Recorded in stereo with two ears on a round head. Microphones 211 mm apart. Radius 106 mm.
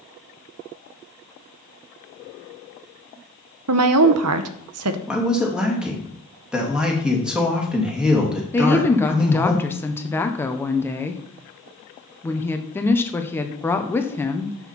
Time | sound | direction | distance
3.7 | a woman speaking | 70° right (ahead or behind) | 0.9 m
5.1 | a man speaking | 5° right (ahead or behind) | 2.5 m
8.5 | a woman speaking | 10° left (ahead or behind) | 1.1 m